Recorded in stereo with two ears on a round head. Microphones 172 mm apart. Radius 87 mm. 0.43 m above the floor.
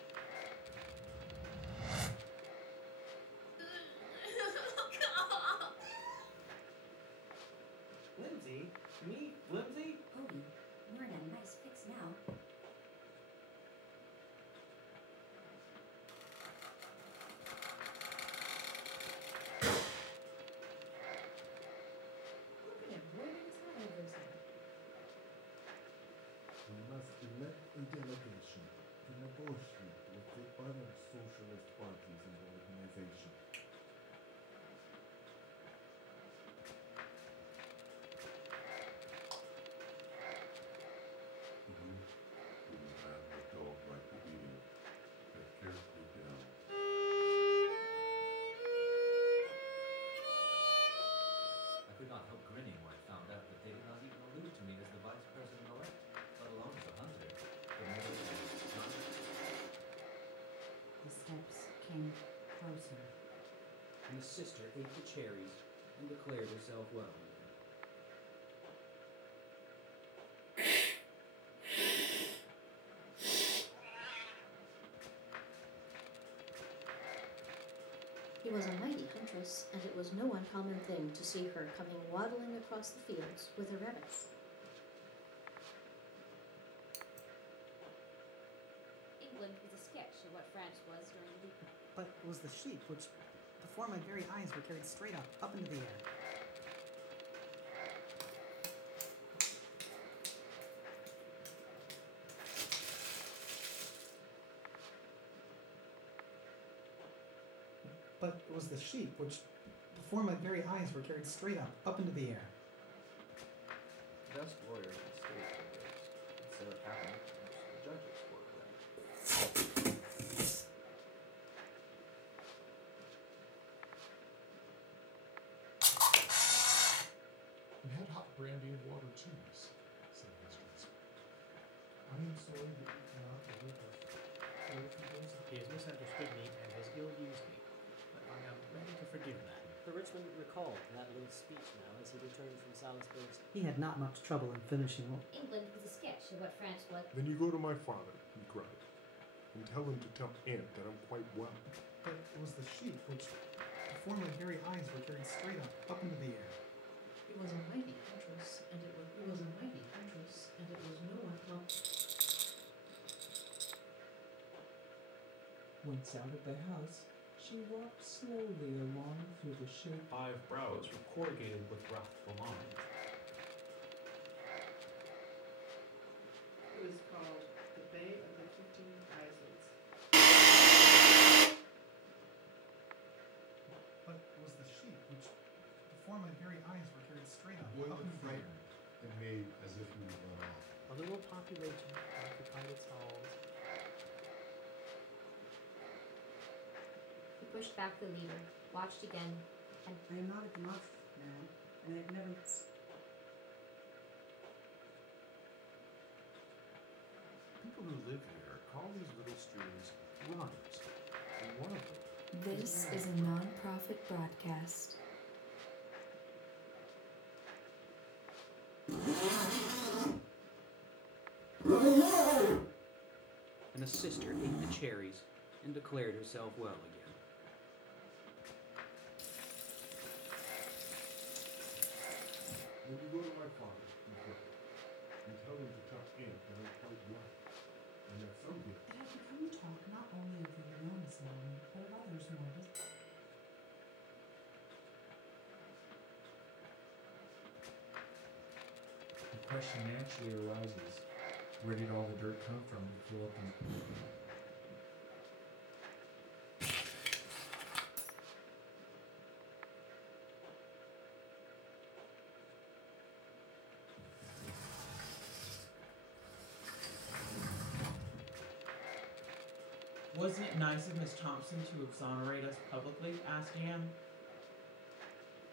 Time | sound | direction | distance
0.7 | a whoosh | 5° right (ahead or behind) | 1.1 m
3.6 | crying | 75° left (ahead or behind) | 1.3 m
5.8 | a cat meowing | 20° right (ahead or behind) | 1.0 m
8.2 | a man speaking | 45° right (ahead or behind) | 1.8 m
10.1 | a woman speaking | 50° right (ahead or behind) | 3 m
12.3 | a thud | 5° right (ahead or behind) | 2 m
16.1 | a squeak | 45° left (ahead or behind) | 2 m
19.6 | a gunshot | 80° right | 3.5 m
22.6 | a woman speaking | 15° left (ahead or behind) | 1.9 m
26.7 | a man speaking | 10° right (ahead or behind) | 1.3 m
33.5 | a finger snap | 50° right (ahead or behind) | 3.5 m
39.3 | a clap | 30° right (ahead or behind) | 3 m
41.7 | a man speaking | 55° right (ahead or behind) | 2.5 m
46.7 | a violin | 90° right | 3.5 m
51.9 | a man speaking | 25° right (ahead or behind) | 3 m
58.0 | a gunshot | 55° right (ahead or behind) | 3.5 m
61.0 | a woman speaking | 20° right (ahead or behind) | 3 m
64.1 | a man speaking | 20° right (ahead or behind) | 1.4 m
70.6 | a hiss | 60° right (ahead or behind) | 2.5 m
73.7 | a cat meowing | 5° right (ahead or behind) | 1.2 m
78.4 | a woman speaking | 20° left (ahead or behind) | 1.2 m
84.1 | a bird | 35° left (ahead or behind) | 1.2 m
86.9 | scissors | 40° right (ahead or behind) | 1.0 m
89.2 | a woman speaking | 25° left (ahead or behind) | 1.1 m
91.6 | a man speaking | 15° right (ahead or behind) | 0.8 m
98.2 | footsteps | 40° right (ahead or behind) | 0.6 m
102.4 | crumpling | 50° right (ahead or behind) | 1.8 m
107.8 | a man speaking | 35° right (ahead or behind) | 1.0 m
114.3 | a man speaking | 10° left (ahead or behind) | 1.4 m
119.0 | tape being pulled | 15° right (ahead or behind) | 1.1 m
125.8 | a camera shutter | 30° left (ahead or behind) | 1.5 m
127.8 | a man speaking | 35° right (ahead or behind) | 1.8 m
132.1 | a man speaking | 35° right (ahead or behind) | 2.5 m
135.5 | a man speaking | centre (ahead or behind) | 1.3 m
139.9 | a man speaking | 15° right (ahead or behind) | 0.8 m
143.5 | a man speaking | 10° right (ahead or behind) | 0.8 m
145.3 | a woman speaking | 40° right (ahead or behind) | 2.5 m
147.1 | a man speaking | 25° left (ahead or behind) | 0.8 m
151.7 | a man speaking | 40° left (ahead or behind) | 1.0 m
157.3 | a woman speaking | 45° left (ahead or behind) | 1.4 m
159.2 | a woman speaking | 40° right (ahead or behind) | 4 m
161.7 | a rattle | 70° right (ahead or behind) | 0.8 m
165.8 | a woman speaking | 30° right (ahead or behind) | 2 m
170.1 | a woman speaking | 40° left (ahead or behind) | 1.7 m
176.7 | a woman speaking | 35° right (ahead or behind) | 4 m
180.1 | a drill | 75° right (ahead or behind) | 1.3 m
183.7 | a man speaking | 5° right (ahead or behind) | 2 m
187.6 | a man speaking | 55° right (ahead or behind) | 3.5 m
190.9 | a man speaking | 10° left (ahead or behind) | 0.8 m
197.4 | a woman speaking | 10° left (ahead or behind) | 1.1 m
200.1 | a woman speaking | 45° right (ahead or behind) | 3 m
202.4 | a bird | 50° right (ahead or behind) | 1.1 m
207.6 | a man speaking | 20° left (ahead or behind) | 1.0 m
212.3 | a woman speaking | 20° left (ahead or behind) | 1.2 m
218.9 | a zipper | 10° right (ahead or behind) | 2.5 m
223.7 | a man speaking | 5° left (ahead or behind) | 0.8 m
229.2 | frying | 65° left (ahead or behind) | 1.3 m
232.8 | a man speaking | 55° right (ahead or behind) | 2.5 m
238.9 | a woman speaking | 40° right (ahead or behind) | 4.5 m
242.8 | a bell | centre (ahead or behind) | 0.9 m
249.3 | a man speaking | 65° right (ahead or behind) | 2.5 m
253.6 | an explosion | 30° right (ahead or behind) | 3 m
256.6 | crumpling | centre (ahead or behind) | 0.9 m
258.0 | a dropped coin | 20° right (ahead or behind) | 2.5 m
264.0 | a sliding door | 60° right (ahead or behind) | 3 m
270.1 | a woman speaking | 30° right (ahead or behind) | 2.5 m